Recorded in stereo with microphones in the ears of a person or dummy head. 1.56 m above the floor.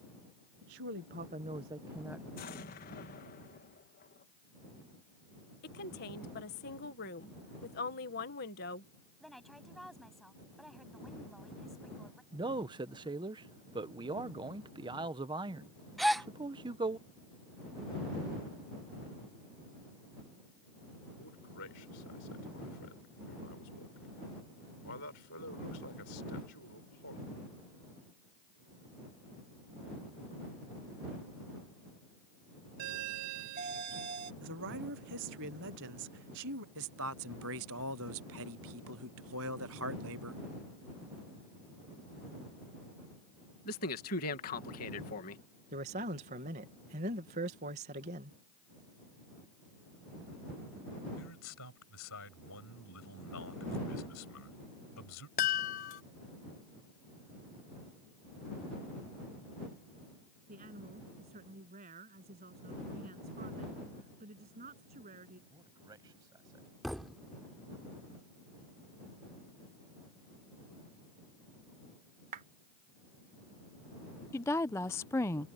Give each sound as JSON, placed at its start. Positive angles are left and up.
{"t": 0.6, "sound": "a woman speaking", "side_deg": -70}
{"t": 2.4, "sound": "an explosion", "side_deg": 45}
{"t": 5.6, "sound": "a woman speaking", "side_deg": 50}
{"t": 9.2, "sound": "a woman speaking", "side_deg": 0}
{"t": 12.3, "sound": "a man speaking", "side_deg": -20}
{"t": 16.0, "sound": "a gasp", "side_deg": 0}
{"t": 21.2, "sound": "a man speaking", "side_deg": 70}
{"t": 32.8, "sound": "a doorbell", "side_deg": -45}
{"t": 34.4, "sound": "a woman speaking", "side_deg": -65}
{"t": 36.8, "sound": "a man speaking", "side_deg": -70}
{"t": 43.6, "sound": "a man speaking", "side_deg": 50}
{"t": 45.7, "sound": "a man speaking", "side_deg": -40}
{"t": 51.2, "sound": "a man speaking", "side_deg": 80}
{"t": 55.4, "sound": "a chime", "side_deg": 35}
{"t": 60.5, "sound": "a woman speaking", "side_deg": -40}
{"t": 65.5, "sound": "a man speaking", "side_deg": -20}
{"t": 66.8, "sound": "a thud", "side_deg": 0}
{"t": 72.3, "sound": "a clap", "side_deg": -45}
{"t": 74.3, "sound": "a woman speaking", "side_deg": 15}